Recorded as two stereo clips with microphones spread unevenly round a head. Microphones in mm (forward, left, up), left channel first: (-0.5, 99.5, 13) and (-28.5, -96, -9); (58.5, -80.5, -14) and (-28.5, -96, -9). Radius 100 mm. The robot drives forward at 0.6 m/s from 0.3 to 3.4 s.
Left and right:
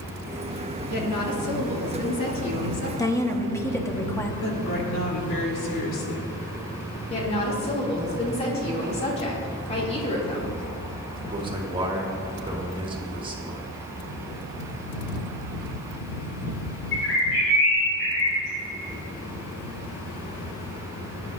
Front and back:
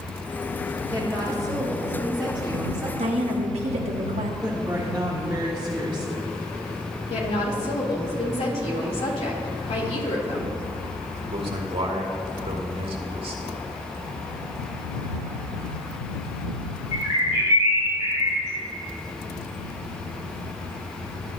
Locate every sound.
0.9 s a woman speaking: 90° left, 2.5 m; by 2.9 s 110° left, 3 m
3.0 s a woman speaking: 155° left, 1.3 m; by 4.3 s 160° left, 1.5 m
4.4 s a woman speaking: 110° left, 3.5 m
7.1 s a woman speaking: 20° left, 3 m
11.3 s a man speaking: 165° right, 2.5 m
16.9 s a bird: 50° left, 4 m